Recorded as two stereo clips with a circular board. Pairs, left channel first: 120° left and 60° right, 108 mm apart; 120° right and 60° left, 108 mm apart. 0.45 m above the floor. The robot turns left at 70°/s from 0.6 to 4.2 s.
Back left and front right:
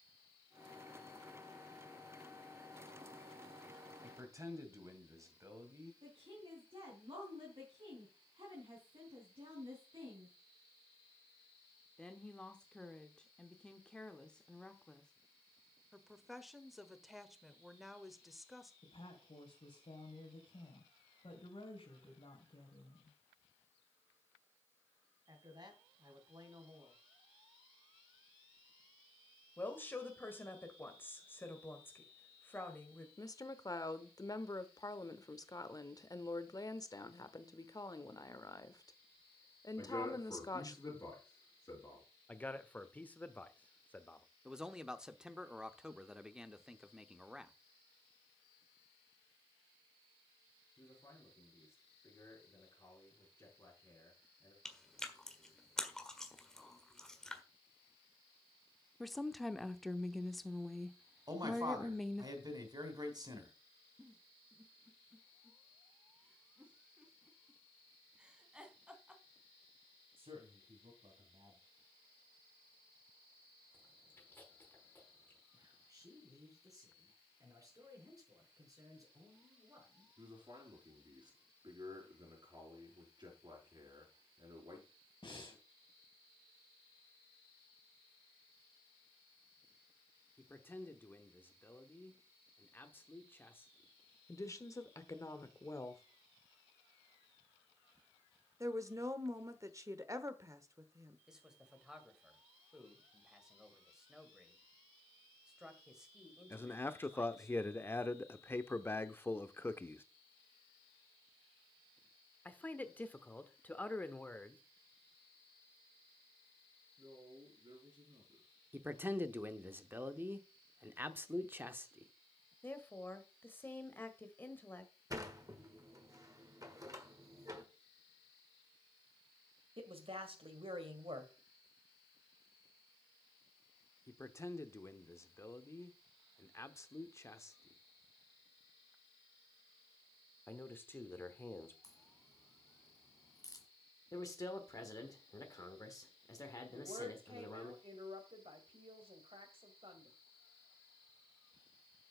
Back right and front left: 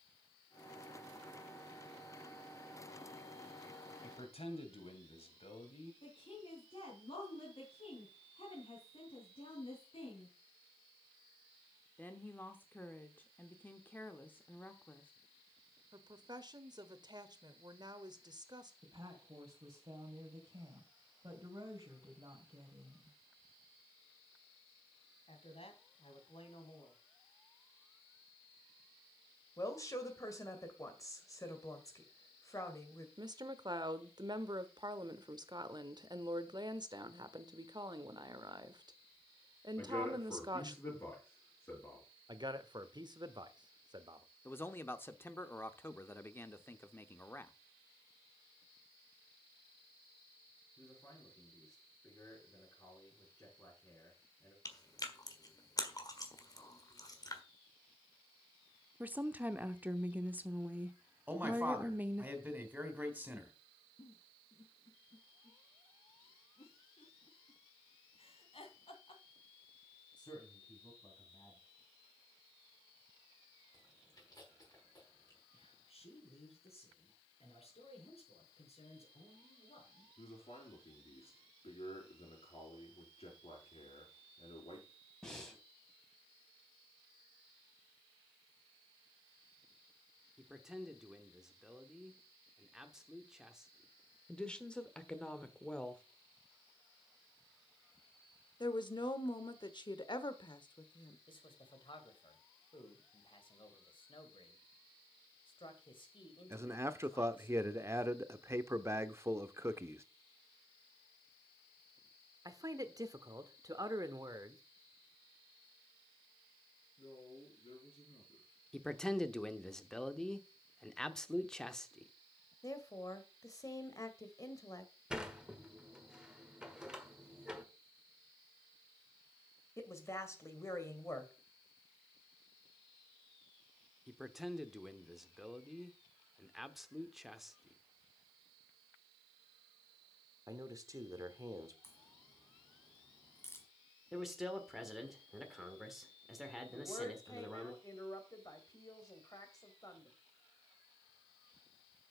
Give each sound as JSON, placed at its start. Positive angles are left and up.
{"t": 4.0, "sound": "a man speaking", "azimuth_deg": -105, "distance_m": 2.0}
{"t": 6.0, "sound": "a woman speaking", "azimuth_deg": -95, "distance_m": 3.5}
{"t": 12.0, "sound": "a woman speaking", "azimuth_deg": -170, "distance_m": 0.9}
{"t": 15.9, "sound": "a woman speaking", "azimuth_deg": 30, "distance_m": 1.1}
{"t": 18.8, "sound": "a woman speaking", "azimuth_deg": 110, "distance_m": 3.0}
{"t": 25.3, "sound": "a man speaking", "azimuth_deg": -105, "distance_m": 3.0}
{"t": 29.6, "sound": "a woman speaking", "azimuth_deg": -175, "distance_m": 2.0}
{"t": 33.2, "sound": "a woman speaking", "azimuth_deg": 85, "distance_m": 1.0}
{"t": 39.8, "sound": "a man speaking", "azimuth_deg": -175, "distance_m": 5.0}
{"t": 42.3, "sound": "a man speaking", "azimuth_deg": 55, "distance_m": 1.0}
{"t": 44.5, "sound": "a man speaking", "azimuth_deg": -130, "distance_m": 0.7}
{"t": 50.8, "sound": "a man speaking", "azimuth_deg": 175, "distance_m": 4.5}
{"t": 54.6, "sound": "chewing", "azimuth_deg": -155, "distance_m": 1.6}
{"t": 59.0, "sound": "a woman speaking", "azimuth_deg": 35, "distance_m": 0.7}
{"t": 61.3, "sound": "a man speaking", "azimuth_deg": -15, "distance_m": 3.0}
{"t": 64.0, "sound": "a giggle", "azimuth_deg": -140, "distance_m": 1.7}
{"t": 70.2, "sound": "a man speaking", "azimuth_deg": -75, "distance_m": 2.5}
{"t": 73.7, "sound": "chewing", "azimuth_deg": -170, "distance_m": 5.0}
{"t": 75.5, "sound": "a man speaking", "azimuth_deg": -115, "distance_m": 5.0}
{"t": 80.2, "sound": "a man speaking", "azimuth_deg": -105, "distance_m": 5.5}
{"t": 85.2, "sound": "breathing", "azimuth_deg": 155, "distance_m": 3.5}
{"t": 90.4, "sound": "a man speaking", "azimuth_deg": 135, "distance_m": 1.2}
{"t": 94.3, "sound": "a woman speaking", "azimuth_deg": 160, "distance_m": 1.3}
{"t": 98.6, "sound": "a woman speaking", "azimuth_deg": -105, "distance_m": 1.0}
{"t": 101.3, "sound": "a man speaking", "azimuth_deg": -140, "distance_m": 2.5}
{"t": 106.5, "sound": "a man speaking", "azimuth_deg": 80, "distance_m": 0.8}
{"t": 112.5, "sound": "a man speaking", "azimuth_deg": 60, "distance_m": 1.0}
{"t": 117.0, "sound": "a man speaking", "azimuth_deg": -100, "distance_m": 5.0}
{"t": 118.7, "sound": "a man speaking", "azimuth_deg": -45, "distance_m": 0.7}
{"t": 122.6, "sound": "a woman speaking", "azimuth_deg": -170, "distance_m": 1.5}
{"t": 125.1, "sound": "a sliding door", "azimuth_deg": -20, "distance_m": 1.3}
{"t": 129.8, "sound": "a man speaking", "azimuth_deg": -60, "distance_m": 2.0}
{"t": 134.1, "sound": "a man speaking", "azimuth_deg": 145, "distance_m": 0.8}
{"t": 140.5, "sound": "a man speaking", "azimuth_deg": 70, "distance_m": 1.2}
{"t": 141.8, "sound": "a crack", "azimuth_deg": 175, "distance_m": 1.7}
{"t": 144.1, "sound": "a man speaking", "azimuth_deg": 145, "distance_m": 1.6}
{"t": 146.7, "sound": "a woman speaking", "azimuth_deg": -70, "distance_m": 2.0}